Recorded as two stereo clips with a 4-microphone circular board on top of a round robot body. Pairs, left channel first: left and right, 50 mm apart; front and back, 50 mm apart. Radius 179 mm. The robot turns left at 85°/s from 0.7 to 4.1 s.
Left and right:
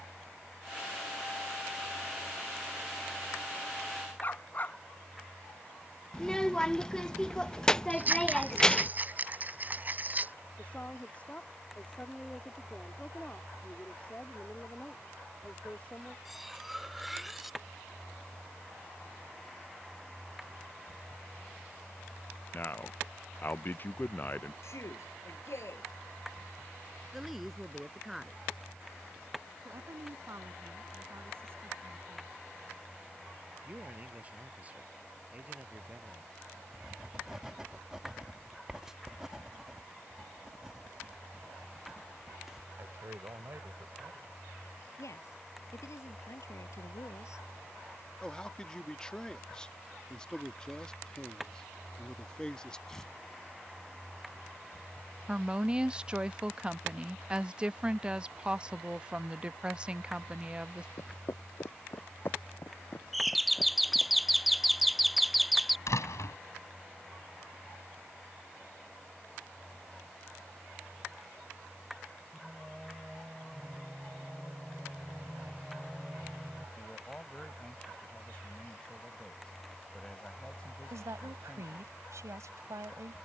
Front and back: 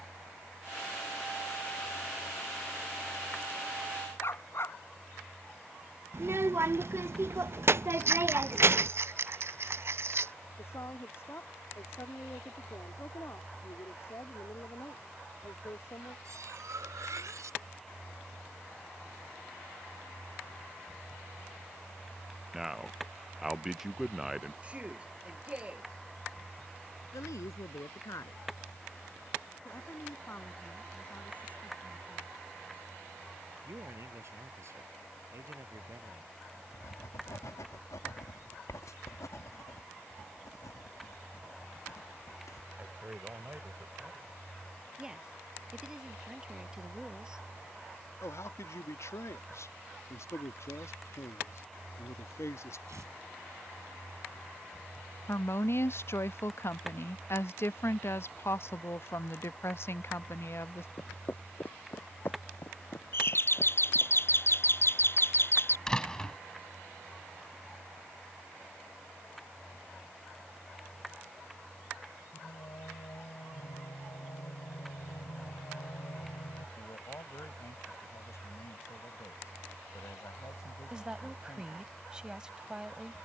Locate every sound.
4.2 s a dog barking: 35° left
6.1 s a child speaking: 165° left
7.9 s scissors: 145° right
10.6 s a woman speaking: 30° left
16.2 s cutlery clinking: 175° right
22.5 s a man speaking: 105° left
24.6 s a man speaking: 115° left
27.1 s a woman speaking: 5° right
29.6 s a woman speaking: 55° right
33.6 s a man speaking: 150° right
36.7 s writing: 10° right
42.8 s a man speaking: 125° right
45.0 s a woman speaking: 110° left
48.2 s a man speaking: 20° left
52.9 s tearing paper: 170° left
55.3 s a woman speaking: 20° right
61.0 s footsteps: 60° left; by 64.1 s 40° left
63.1 s a doorbell: straight ahead
65.9 s a door slam: 75° left
72.3 s singing: 5° right
76.8 s a man speaking: 20° left
80.9 s a woman speaking: 105° right